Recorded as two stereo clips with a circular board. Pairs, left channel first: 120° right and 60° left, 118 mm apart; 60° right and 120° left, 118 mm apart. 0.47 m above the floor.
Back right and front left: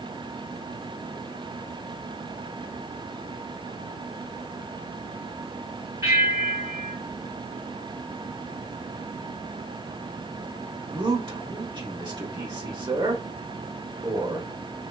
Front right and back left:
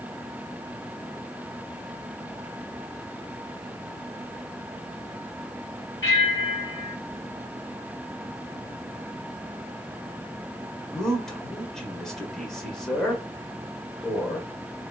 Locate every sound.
6.0 s a bell: straight ahead, 2 m
10.9 s a man speaking: 25° left, 1.3 m